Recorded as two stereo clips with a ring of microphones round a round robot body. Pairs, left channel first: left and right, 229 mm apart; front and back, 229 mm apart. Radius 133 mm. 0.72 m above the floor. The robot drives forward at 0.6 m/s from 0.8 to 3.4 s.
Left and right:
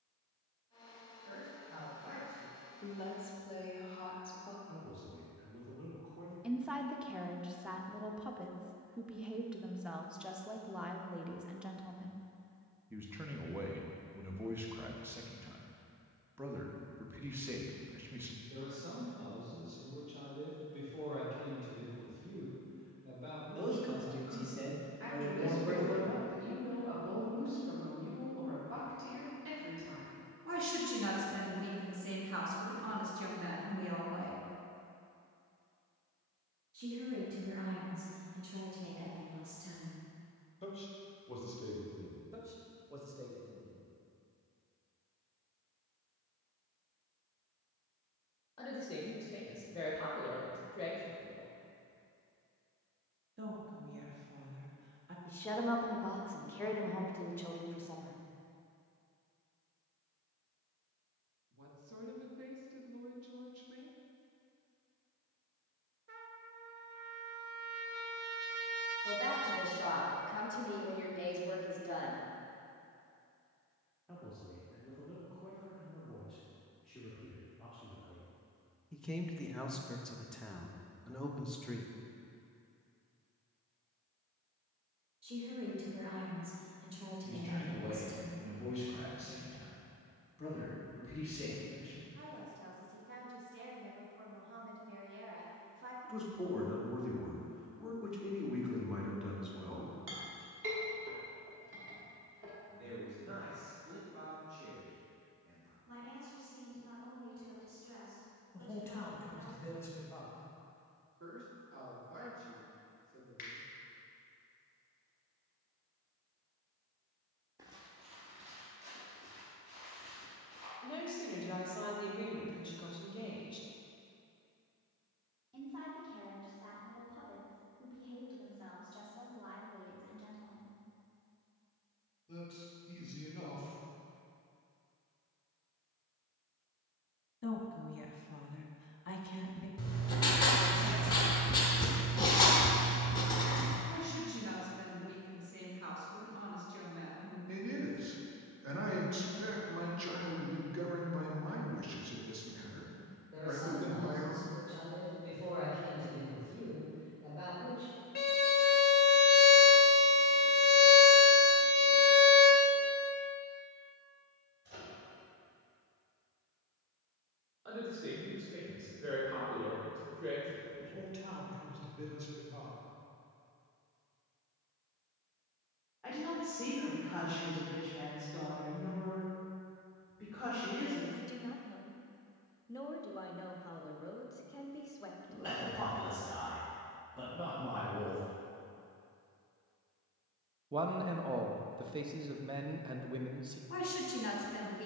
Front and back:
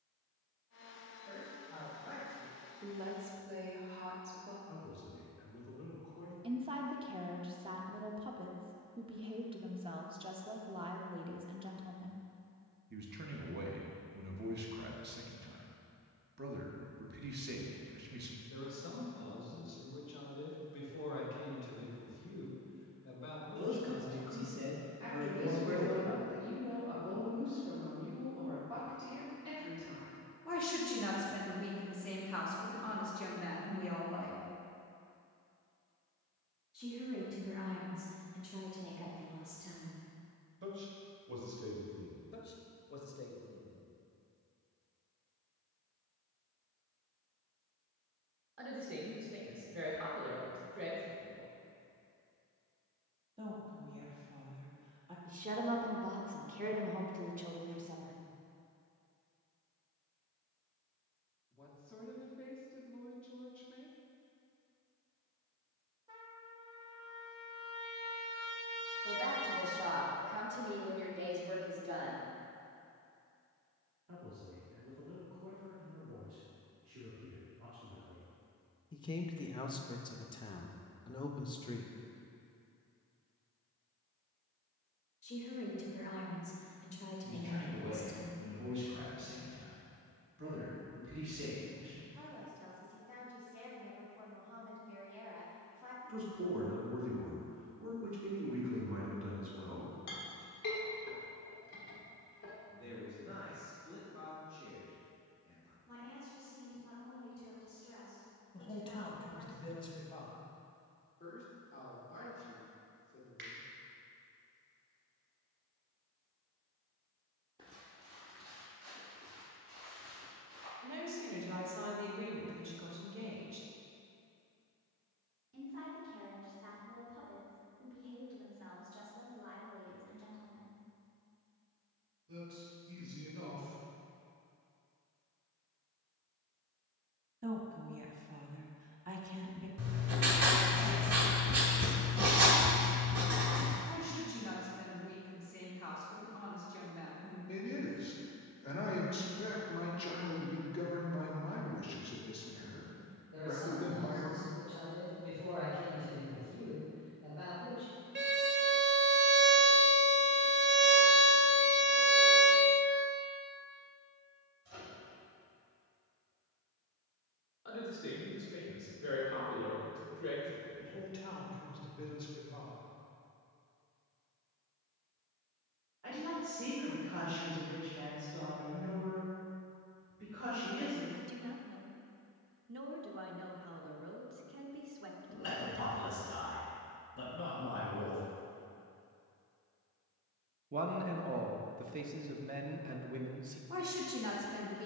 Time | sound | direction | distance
1.3 | a man speaking | 65° right | 1.5 m
2.8 | a woman speaking | 140° left | 1.1 m
4.7 | a man speaking | 60° right | 1.8 m
6.4 | a woman speaking | 170° right | 0.6 m
12.9 | a man speaking | 165° right | 0.8 m
18.5 | a man speaking | 35° right | 1.2 m
23.6 | a man speaking | 175° right | 1.5 m
25.0 | a woman speaking | 110° right | 1.9 m
30.4 | a woman speaking | 85° right | 1.4 m
36.7 | a woman speaking | 95° right | 1.1 m
40.6 | a man speaking | 150° left | 1.4 m
42.3 | a man speaking | 15° right | 1.0 m
48.6 | a woman speaking | 155° left | 1.0 m
53.4 | a woman speaking | 115° right | 1.4 m
55.2 | a woman speaking | 165° left | 0.9 m
61.5 | a woman speaking | 85° right | 1.1 m
66.1 | a trumpet | 115° right | 0.7 m
69.0 | a woman speaking | 145° left | 1.6 m
74.1 | a man speaking | straight behind | 1.2 m
78.9 | a man speaking | 10° left | 0.5 m
85.2 | a woman speaking | 40° right | 1.3 m
87.2 | a man speaking | 150° left | 2 m
92.1 | a woman speaking | 100° right | 1.4 m
96.0 | a man speaking | 175° right | 1.8 m
100.1 | a clink | 50° right | 1.2 m
102.7 | a man speaking | 115° right | 1.6 m
105.9 | a woman speaking | 80° right | 1.9 m
108.5 | a man speaking | 25° left | 1.0 m
111.2 | a man speaking | 60° right | 1.7 m
113.4 | a finger snap | 145° left | 2 m
117.6 | footsteps | 140° right | 0.7 m
120.8 | a woman speaking | 160° left | 1.3 m
125.5 | a woman speaking | 160° right | 2 m
132.3 | a man speaking | 155° left | 1.6 m
137.4 | a woman speaking | 125° left | 1.0 m
139.8 | writing | 160° left | 1.1 m
143.8 | a woman speaking | 75° right | 1.6 m
147.5 | a man speaking | 65° right | 1.0 m
153.3 | a man speaking | 165° right | 2 m
158.2 | a violin | 140° left | 0.6 m
164.7 | a microwave | 135° right | 1.7 m
167.7 | a woman speaking | 50° right | 1.8 m
170.8 | a man speaking | 55° right | 1.2 m
176.0 | a woman speaking | 175° right | 2 m
181.1 | a woman speaking | 165° left | 0.9 m
185.3 | a man speaking | 5° right | 1.5 m
190.7 | a man speaking | 150° right | 0.6 m
193.7 | a woman speaking | 135° left | 1.2 m